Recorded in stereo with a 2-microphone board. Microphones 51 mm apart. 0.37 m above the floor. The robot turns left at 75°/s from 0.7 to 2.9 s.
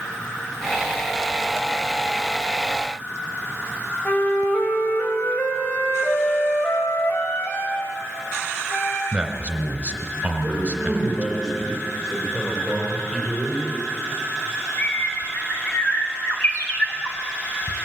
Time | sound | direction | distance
4.0 | a flute | 40° left (ahead or behind) | 2.5 m
9.1 | a man speaking | 25° right (ahead or behind) | 2 m
10.4 | a man speaking | 10° left (ahead or behind) | 7.5 m
14.8 | a bird | 30° left (ahead or behind) | 1.8 m